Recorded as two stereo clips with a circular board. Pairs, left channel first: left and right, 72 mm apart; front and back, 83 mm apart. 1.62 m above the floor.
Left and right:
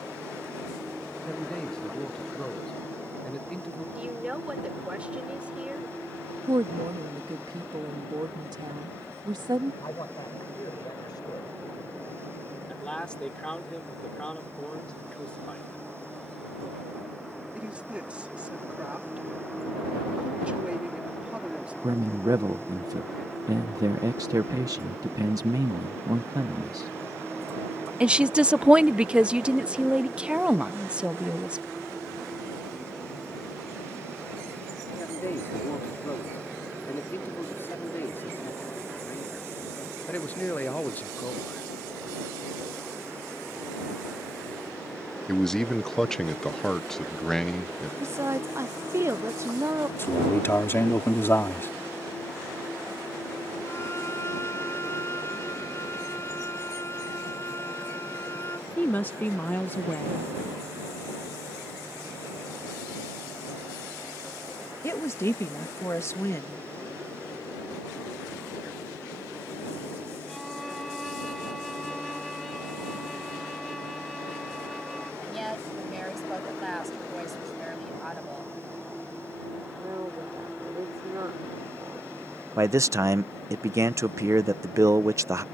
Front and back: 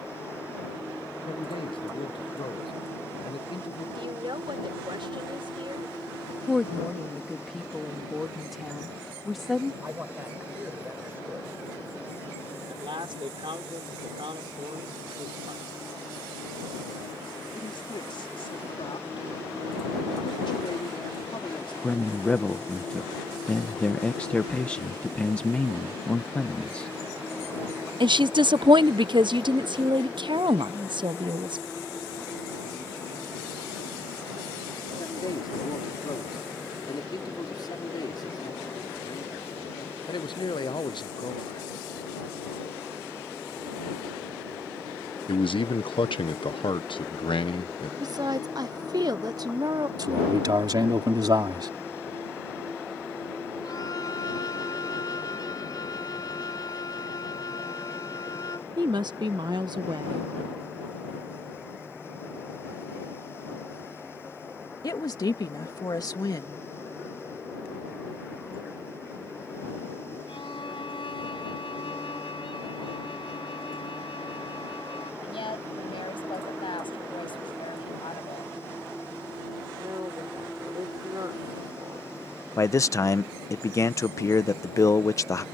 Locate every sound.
1.3 s a man speaking: 10° left
4.0 s a woman speaking: 165° right
6.5 s a woman speaking: 90° right
9.8 s a man speaking: 115° left
12.7 s a man speaking: 165° left
17.6 s a woman speaking: 15° right
21.8 s a man speaking: 70° right
28.0 s a woman speaking: 165° right
35.0 s a man speaking: 35° left
40.1 s a man speaking: 25° left
45.3 s a man speaking: 5° left
48.0 s a woman speaking: 140° right
50.0 s a man speaking: 145° left
53.6 s a violin: 40° left
58.8 s a woman speaking: 150° left
64.8 s a woman speaking: 40° left
70.3 s a violin: straight ahead
75.2 s a woman speaking: straight ahead
79.8 s a woman speaking: 135° right
82.6 s a man speaking: 45° right